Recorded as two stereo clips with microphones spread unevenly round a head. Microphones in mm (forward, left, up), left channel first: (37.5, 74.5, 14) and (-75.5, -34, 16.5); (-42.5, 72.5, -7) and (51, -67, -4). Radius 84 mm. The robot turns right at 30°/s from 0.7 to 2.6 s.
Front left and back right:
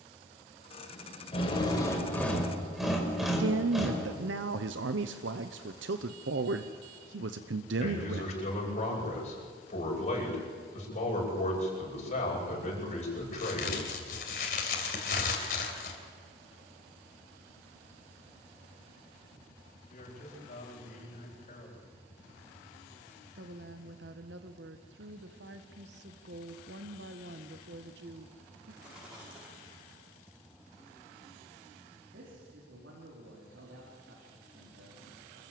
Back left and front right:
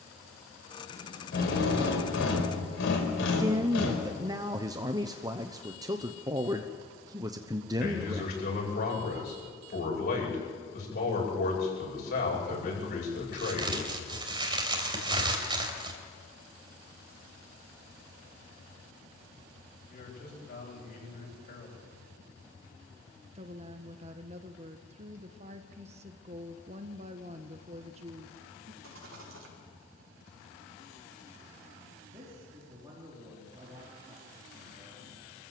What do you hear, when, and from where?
1.3 s a drill: 95° left, 4.5 m; by 4.0 s 135° left, 4.5 m
3.2 s a man speaking: 125° right, 0.8 m
7.8 s a man speaking: 90° left, 9 m
13.3 s a crack: 5° left, 3 m
19.9 s a man speaking: 85° left, 8.5 m
23.4 s a woman speaking: 110° right, 1.3 m
28.8 s a rattle: 50° right, 5 m
32.1 s a man speaking: 125° right, 4.5 m